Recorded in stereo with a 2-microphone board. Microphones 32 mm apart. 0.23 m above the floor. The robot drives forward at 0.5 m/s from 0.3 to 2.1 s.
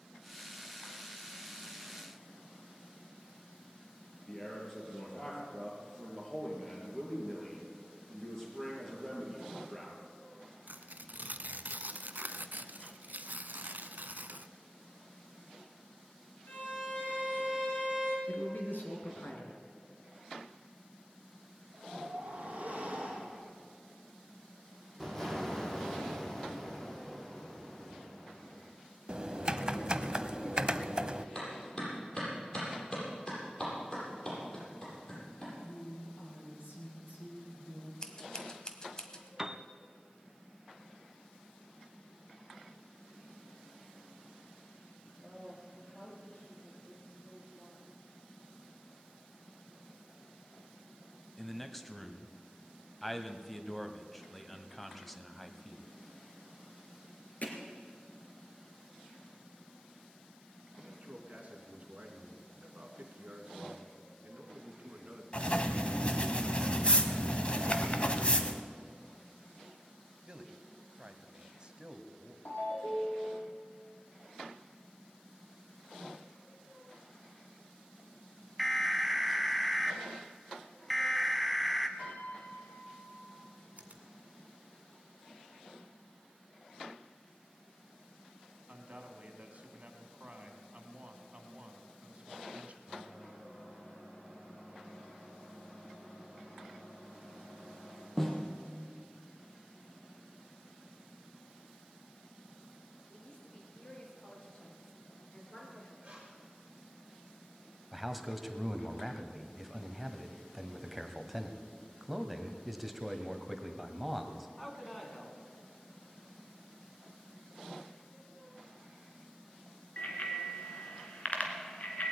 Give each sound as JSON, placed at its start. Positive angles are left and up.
{"t": 4.3, "sound": "a man speaking", "side_deg": 15, "distance_m": 4.5}
{"t": 10.7, "sound": "tearing paper", "side_deg": -65, "distance_m": 0.7}
{"t": 16.5, "sound": "a violin", "side_deg": 70, "distance_m": 3.5}
{"t": 18.3, "sound": "a man speaking", "side_deg": 70, "distance_m": 3.0}
{"t": 21.7, "sound": "a whoosh", "side_deg": -45, "distance_m": 3.5}
{"t": 25.0, "sound": "an explosion", "side_deg": 15, "distance_m": 2.5}
{"t": 29.1, "sound": "typing on a keyboard", "side_deg": -30, "distance_m": 0.6}
{"t": 31.4, "sound": "a clap", "side_deg": 30, "distance_m": 7.5}
{"t": 35.6, "sound": "a woman speaking", "side_deg": 75, "distance_m": 6.0}
{"t": 38.0, "sound": "scissors", "side_deg": 25, "distance_m": 1.4}
{"t": 39.4, "sound": "a piano", "side_deg": -15, "distance_m": 0.6}
{"t": 45.2, "sound": "a woman speaking", "side_deg": 50, "distance_m": 8.0}
{"t": 51.4, "sound": "a man speaking", "side_deg": 5, "distance_m": 1.1}
{"t": 57.4, "sound": "hammering", "side_deg": 55, "distance_m": 3.0}
{"t": 60.8, "sound": "a man speaking", "side_deg": -45, "distance_m": 2.5}
{"t": 65.3, "sound": "writing", "side_deg": 40, "distance_m": 1.1}
{"t": 70.2, "sound": "a man speaking", "side_deg": -30, "distance_m": 1.2}
{"t": 72.5, "sound": "a ringtone", "side_deg": 80, "distance_m": 5.0}
{"t": 78.6, "sound": "an alarm", "side_deg": 0, "distance_m": 1.1}
{"t": 82.0, "sound": "a piano", "side_deg": 40, "distance_m": 5.0}
{"t": 83.8, "sound": "a finger snap", "side_deg": -50, "distance_m": 1.9}
{"t": 88.7, "sound": "a man speaking", "side_deg": -45, "distance_m": 1.9}
{"t": 92.9, "sound": "a microwave", "side_deg": 80, "distance_m": 7.0}
{"t": 98.2, "sound": "a snare drum", "side_deg": 10, "distance_m": 2.5}
{"t": 103.1, "sound": "a woman speaking", "side_deg": 35, "distance_m": 4.0}
{"t": 106.0, "sound": "breathing", "side_deg": -30, "distance_m": 4.0}
{"t": 107.9, "sound": "a man speaking", "side_deg": -5, "distance_m": 1.2}
{"t": 114.6, "sound": "a man speaking", "side_deg": 10, "distance_m": 3.0}
{"t": 120.0, "sound": "a bicycle bell", "side_deg": 50, "distance_m": 2.0}